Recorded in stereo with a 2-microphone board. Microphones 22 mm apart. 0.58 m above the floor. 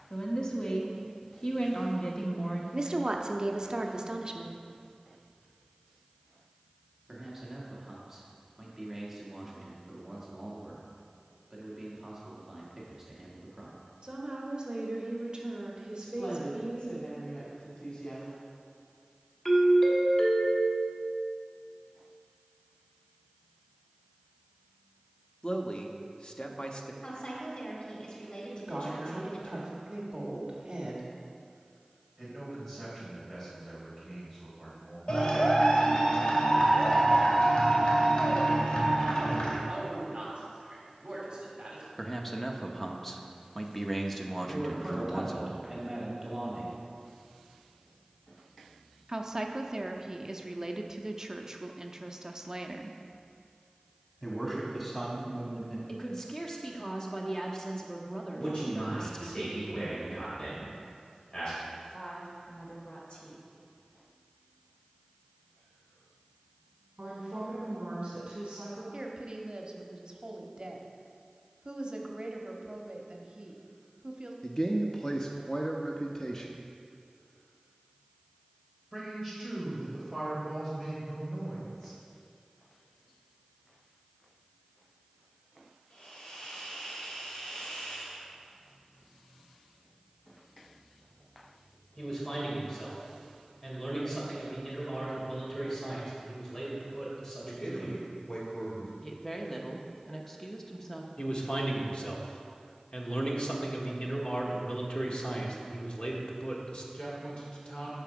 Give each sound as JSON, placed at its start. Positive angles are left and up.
{"t": 0.1, "sound": "a woman speaking", "side_deg": 35, "distance_m": 1.2}
{"t": 2.7, "sound": "a woman speaking", "side_deg": -35, "distance_m": 0.7}
{"t": 7.1, "sound": "a man speaking", "side_deg": -10, "distance_m": 1.5}
{"t": 14.0, "sound": "a woman speaking", "side_deg": -40, "distance_m": 1.5}
{"t": 16.0, "sound": "a woman speaking", "side_deg": 45, "distance_m": 3.0}
{"t": 19.4, "sound": "a doorbell", "side_deg": 30, "distance_m": 1.3}
{"t": 25.4, "sound": "a man speaking", "side_deg": 40, "distance_m": 0.8}
{"t": 27.0, "sound": "a woman speaking", "side_deg": 60, "distance_m": 2.5}
{"t": 28.6, "sound": "a woman speaking", "side_deg": -30, "distance_m": 1.6}
{"t": 32.2, "sound": "a man speaking", "side_deg": 20, "distance_m": 3.5}
{"t": 35.1, "sound": "a clap", "side_deg": 65, "distance_m": 2.0}
{"t": 39.7, "sound": "a man speaking", "side_deg": -35, "distance_m": 3.5}
{"t": 42.0, "sound": "a man speaking", "side_deg": 15, "distance_m": 0.8}
{"t": 44.5, "sound": "a man speaking", "side_deg": -5, "distance_m": 2.5}
{"t": 49.1, "sound": "a woman speaking", "side_deg": -25, "distance_m": 0.6}
{"t": 54.2, "sound": "a man speaking", "side_deg": 5, "distance_m": 1.3}
{"t": 55.9, "sound": "a woman speaking", "side_deg": 25, "distance_m": 1.1}
{"t": 58.3, "sound": "a man speaking", "side_deg": 45, "distance_m": 2.5}
{"t": 61.7, "sound": "a woman speaking", "side_deg": 60, "distance_m": 1.9}
{"t": 67.0, "sound": "a woman speaking", "side_deg": -60, "distance_m": 1.7}
{"t": 68.9, "sound": "a woman speaking", "side_deg": -45, "distance_m": 0.9}
{"t": 74.4, "sound": "a man speaking", "side_deg": 25, "distance_m": 0.6}
{"t": 78.9, "sound": "a man speaking", "side_deg": 15, "distance_m": 3.0}
{"t": 85.9, "sound": "a hiss", "side_deg": 70, "distance_m": 3.0}
{"t": 92.0, "sound": "a man speaking", "side_deg": 25, "distance_m": 2.5}
{"t": 97.5, "sound": "a man speaking", "side_deg": 50, "distance_m": 1.9}
{"t": 99.0, "sound": "a woman speaking", "side_deg": 20, "distance_m": 0.8}
{"t": 101.2, "sound": "a man speaking", "side_deg": 55, "distance_m": 1.4}
{"t": 106.9, "sound": "a man speaking", "side_deg": 55, "distance_m": 2.5}